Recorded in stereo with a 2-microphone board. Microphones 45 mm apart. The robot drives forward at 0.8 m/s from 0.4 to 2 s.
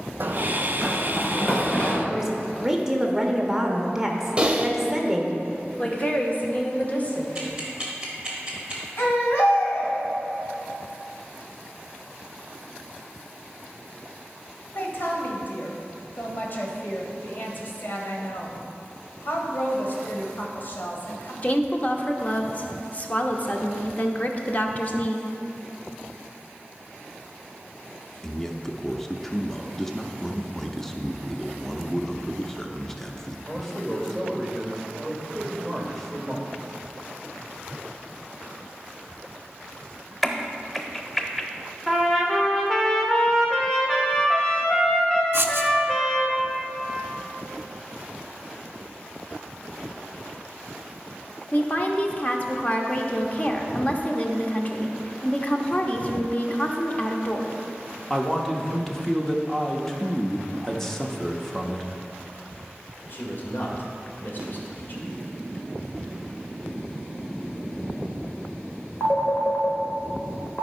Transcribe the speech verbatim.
There's a great deal of running about on the decks and descending, like fairies singing in the distance. Hey, Tommy, dear. Don't much I fear. The answer's sad, I know. How grow those pretty cockle shells? Jane pulled off her gloves, swallowed suddenly, then gripped the doctor's knee. And yet the course of true love does not run quite as smoothly as one would under the circumstances. We find these cats require a great deal of care unless they live in the country and become hardy through being constantly out of doors. I wanted him to feel that I, too, had suffered from it. She was not Mistress Peachy.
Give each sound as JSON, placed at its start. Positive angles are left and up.
{"t": 0.2, "sound": "running footsteps", "side_deg": -55, "distance_m": 1.1}
{"t": 2.1, "sound": "a woman speaking", "side_deg": -10, "distance_m": 1.1}
{"t": 4.4, "sound": "typing on a keyboard", "side_deg": -25, "distance_m": 0.8}
{"t": 5.8, "sound": "a woman speaking", "side_deg": 40, "distance_m": 1.5}
{"t": 7.3, "sound": "ticking", "side_deg": -20, "distance_m": 2.0}
{"t": 9.0, "sound": "a baby crying", "side_deg": 75, "distance_m": 2.5}
{"t": 14.8, "sound": "a woman speaking", "side_deg": 50, "distance_m": 1.9}
{"t": 21.4, "sound": "a woman speaking", "side_deg": 40, "distance_m": 0.9}
{"t": 28.2, "sound": "a man speaking", "side_deg": 10, "distance_m": 0.7}
{"t": 33.5, "sound": "a man speaking", "side_deg": 0, "distance_m": 1.8}
{"t": 40.2, "sound": "a crack", "side_deg": 5, "distance_m": 0.8}
{"t": 41.9, "sound": "a trumpet", "side_deg": 10, "distance_m": 1.4}
{"t": 45.3, "sound": "writing", "side_deg": -65, "distance_m": 0.7}
{"t": 51.5, "sound": "a woman speaking", "side_deg": 35, "distance_m": 1.0}
{"t": 58.1, "sound": "a man speaking", "side_deg": 10, "distance_m": 0.8}
{"t": 63.0, "sound": "a man speaking", "side_deg": 55, "distance_m": 1.9}
{"t": 69.0, "sound": "a phone ringing", "side_deg": 60, "distance_m": 1.5}